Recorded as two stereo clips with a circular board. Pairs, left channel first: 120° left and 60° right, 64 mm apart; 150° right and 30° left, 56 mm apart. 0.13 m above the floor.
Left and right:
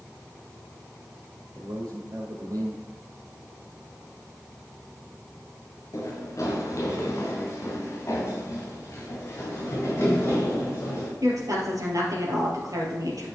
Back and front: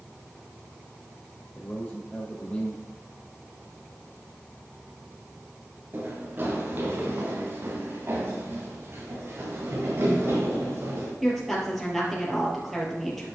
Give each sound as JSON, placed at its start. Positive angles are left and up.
{"t": 1.6, "sound": "a man speaking", "azimuth_deg": -80, "distance_m": 3.0}
{"t": 5.9, "sound": "running footsteps", "azimuth_deg": 80, "distance_m": 4.0}
{"t": 11.2, "sound": "a woman speaking", "azimuth_deg": -60, "distance_m": 3.0}